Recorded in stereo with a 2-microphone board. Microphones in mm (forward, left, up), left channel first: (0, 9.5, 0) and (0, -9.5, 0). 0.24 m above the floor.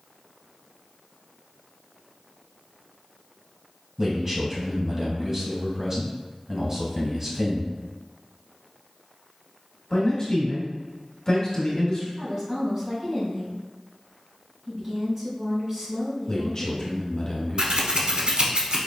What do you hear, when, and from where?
4.0 s a man speaking: 20° right (ahead or behind), 1.2 m
9.9 s a man speaking: 30° left (ahead or behind), 1.3 m
12.2 s a woman speaking: 25° right (ahead or behind), 1.5 m
16.3 s a man speaking: 35° left (ahead or behind), 1.2 m
17.6 s scissors: 60° right (ahead or behind), 0.9 m